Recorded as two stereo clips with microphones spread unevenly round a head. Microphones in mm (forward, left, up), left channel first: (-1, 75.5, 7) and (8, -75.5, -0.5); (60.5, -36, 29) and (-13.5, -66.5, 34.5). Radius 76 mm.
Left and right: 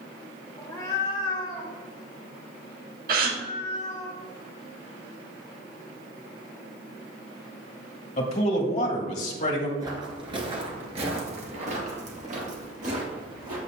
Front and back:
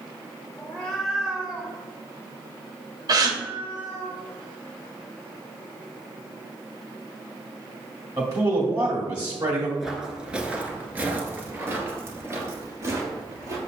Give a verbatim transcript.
A pool of water was spreading over.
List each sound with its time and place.
0.6 s a cat meowing: 75° left, 1.0 m; by 4.1 s 160° left, 2.5 m
3.1 s a gasp: 120° right, 1.6 m
8.2 s a man speaking: 140° left, 1.8 m
9.8 s footsteps: 95° right, 1.6 m; by 13.6 s 120° right, 3 m